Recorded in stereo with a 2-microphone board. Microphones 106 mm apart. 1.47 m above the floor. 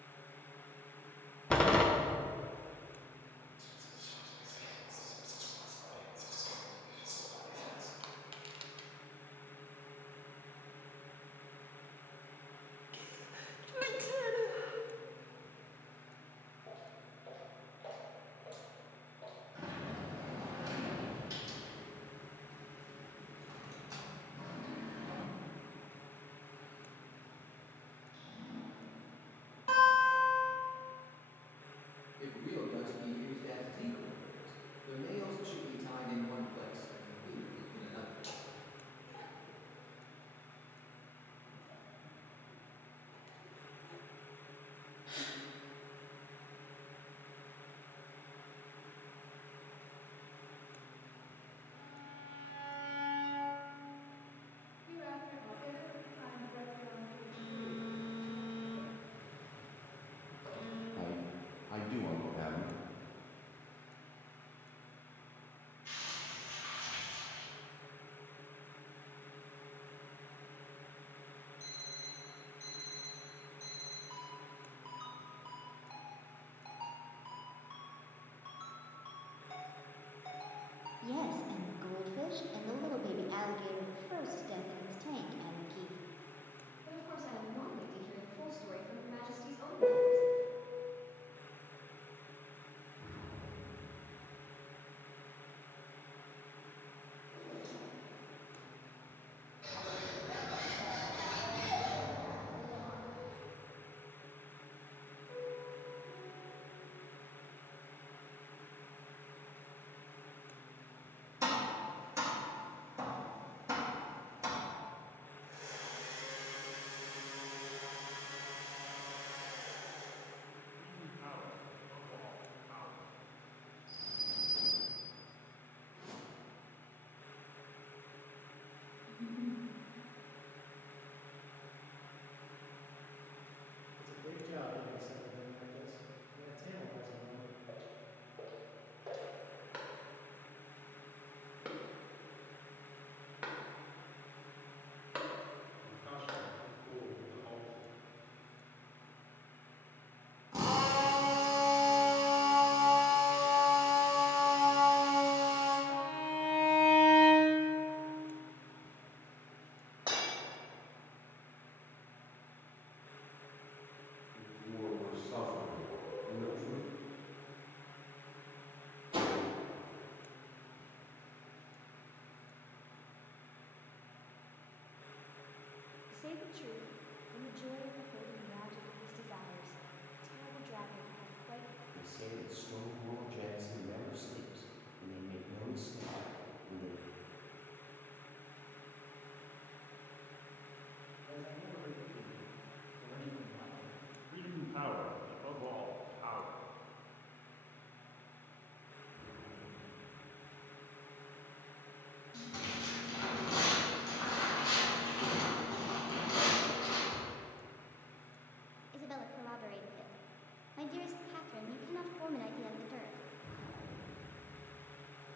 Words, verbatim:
If real ducks be used as decoys, the males should be tied in one place and the females in another. Hereafter, consider time breakdown page three. I, I do, Uncle Adam. Yes, and the goldfish and the little baby alligator froze to death in its tank, Adam Keith. But of course I am wanting to hear the full story from Her Majesty's own lips. Bring me power. Above all, power. It's a big job getting settled in like this. That tail does it all. Concussion is cool with the halter. The poor are suffering. Isn't that true? To say the truth, in the joy of beholding the object of his desires, the terrible dragon had quite... They say that Stonewall Jackson never sleeps, and they make no mistake when they... Guys, I've never heard reading before, or anything like it. Bring me power. Above all, power. Isabella corroborates it. My dearest Catherine, you cannot form an idea of the Dirk.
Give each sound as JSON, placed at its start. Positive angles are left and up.
{"t": 1.5, "sound": "a door slam", "side_deg": 10, "distance_m": 0.8}
{"t": 3.6, "sound": "whispering", "side_deg": -70, "distance_m": 2.0}
{"t": 8.0, "sound": "crushing", "side_deg": -60, "distance_m": 0.5}
{"t": 12.9, "sound": "a sneeze", "side_deg": -15, "distance_m": 0.5}
{"t": 16.7, "sound": "footsteps", "side_deg": 45, "distance_m": 2.0}
{"t": 19.6, "sound": "a sliding door", "side_deg": -35, "distance_m": 1.2}
{"t": 24.2, "sound": "dripping", "side_deg": 35, "distance_m": 1.5}
{"t": 29.7, "sound": "a guitar", "side_deg": 75, "distance_m": 1.5}
{"t": 32.2, "sound": "a man speaking", "side_deg": 55, "distance_m": 1.9}
{"t": 38.2, "sound": "laughter", "side_deg": 80, "distance_m": 1.4}
{"t": 45.1, "sound": "a gasp", "side_deg": 45, "distance_m": 1.2}
{"t": 51.7, "sound": "a violin", "side_deg": 60, "distance_m": 2.5}
{"t": 54.9, "sound": "a woman speaking", "side_deg": 25, "distance_m": 1.7}
{"t": 57.3, "sound": "a phone buzzing", "side_deg": 45, "distance_m": 0.9}
{"t": 61.0, "sound": "a man speaking", "side_deg": 50, "distance_m": 0.5}
{"t": 65.8, "sound": "crumpling", "side_deg": 20, "distance_m": 2.0}
{"t": 71.6, "sound": "an alarm clock", "side_deg": -25, "distance_m": 1.7}
{"t": 74.1, "sound": "a ringtone", "side_deg": -60, "distance_m": 1.9}
{"t": 81.0, "sound": "a woman speaking", "side_deg": -45, "distance_m": 0.7}
{"t": 86.8, "sound": "a woman speaking", "side_deg": 45, "distance_m": 2.5}
{"t": 89.8, "sound": "a piano", "side_deg": -10, "distance_m": 0.5}
{"t": 93.0, "sound": "an explosion", "side_deg": 10, "distance_m": 1.9}
{"t": 97.3, "sound": "a drawer", "side_deg": 45, "distance_m": 1.9}
{"t": 99.6, "sound": "a bird", "side_deg": 15, "distance_m": 1.6}
{"t": 105.3, "sound": "a piano", "side_deg": 60, "distance_m": 2.5}
{"t": 111.4, "sound": "tapping", "side_deg": -30, "distance_m": 1.5}
{"t": 115.4, "sound": "a blender", "side_deg": -30, "distance_m": 1.7}
{"t": 120.8, "sound": "a man speaking", "side_deg": -10, "distance_m": 1.1}
{"t": 123.9, "sound": "an alarm", "side_deg": 30, "distance_m": 2.5}
{"t": 125.9, "sound": "a whoosh", "side_deg": 5, "distance_m": 1.4}
{"t": 129.1, "sound": "a giggle", "side_deg": -60, "distance_m": 2.0}
{"t": 134.0, "sound": "a man speaking", "side_deg": -70, "distance_m": 1.6}
{"t": 137.7, "sound": "footsteps", "side_deg": -5, "distance_m": 2.5}
{"t": 139.7, "sound": "a clap", "side_deg": -15, "distance_m": 1.2}
{"t": 145.8, "sound": "a man speaking", "side_deg": -5, "distance_m": 2.5}
{"t": 150.5, "sound": "a drill", "side_deg": -35, "distance_m": 1.3}
{"t": 155.9, "sound": "a violin", "side_deg": -60, "distance_m": 2.0}
{"t": 160.1, "sound": "breaking glass", "side_deg": -50, "distance_m": 2.0}
{"t": 164.3, "sound": "a man speaking", "side_deg": 55, "distance_m": 2.0}
{"t": 165.8, "sound": "a cat meowing", "side_deg": 35, "distance_m": 3.0}
{"t": 169.1, "sound": "a whoosh", "side_deg": -55, "distance_m": 1.4}
{"t": 176.1, "sound": "a woman speaking", "side_deg": -10, "distance_m": 0.6}
{"t": 181.9, "sound": "a man speaking", "side_deg": -70, "distance_m": 0.9}
{"t": 186.0, "sound": "a gunshot", "side_deg": 5, "distance_m": 3.0}
{"t": 191.2, "sound": "a man speaking", "side_deg": -10, "distance_m": 1.5}
{"t": 194.3, "sound": "a man speaking", "side_deg": -65, "distance_m": 0.7}
{"t": 199.1, "sound": "an explosion", "side_deg": -65, "distance_m": 1.9}
{"t": 202.3, "sound": "tearing paper", "side_deg": 40, "distance_m": 2.5}
{"t": 207.1, "sound": "a thud", "side_deg": 15, "distance_m": 0.8}
{"t": 208.9, "sound": "a woman speaking", "side_deg": -5, "distance_m": 0.6}
{"t": 213.4, "sound": "an explosion", "side_deg": 30, "distance_m": 0.8}